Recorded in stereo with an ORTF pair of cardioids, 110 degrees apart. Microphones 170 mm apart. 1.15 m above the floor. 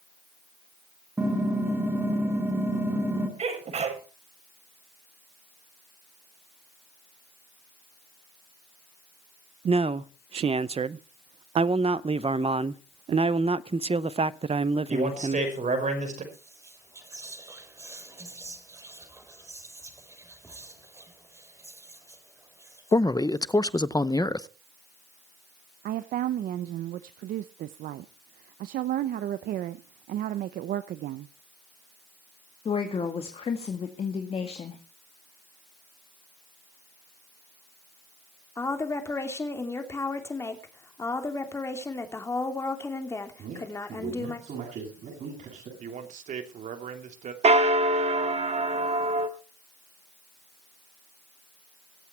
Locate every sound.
1.2 s typing on a keyboard: 15° right, 5 m
3.4 s a sneeze: 45° right, 6.5 m
9.7 s a man speaking: 40° right, 0.6 m
14.9 s a man speaking: 50° right, 6 m
16.3 s whispering: 20° right, 4.5 m
22.9 s a man speaking: 25° left, 0.7 m
25.9 s a woman speaking: 65° right, 0.8 m
32.6 s a woman speaking: 35° left, 2 m
38.6 s a woman speaking: 15° left, 3 m
43.4 s a man speaking: 55° right, 9 m
45.8 s a man speaking: 50° right, 3 m
47.4 s a bell: 40° right, 1.4 m